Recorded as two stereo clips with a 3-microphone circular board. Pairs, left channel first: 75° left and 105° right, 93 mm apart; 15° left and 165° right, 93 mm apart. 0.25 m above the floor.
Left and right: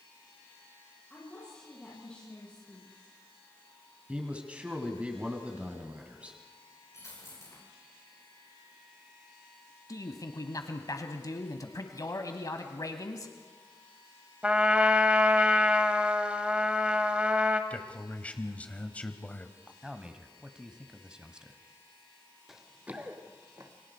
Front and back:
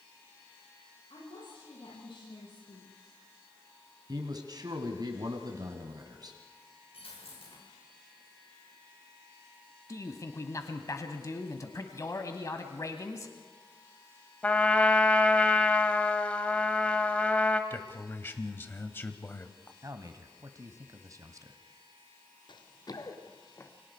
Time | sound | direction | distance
1.1 | a woman speaking | 5° right | 10 m
4.1 | a man speaking | 175° right | 1.9 m
6.9 | a dropped coin | 15° left | 5 m
9.9 | a man speaking | 50° left | 1.5 m
14.4 | a trumpet | 45° right | 1.3 m
17.7 | a man speaking | 25° left | 1.4 m
19.8 | a man speaking | straight behind | 1.5 m
22.5 | running footsteps | 20° right | 2.5 m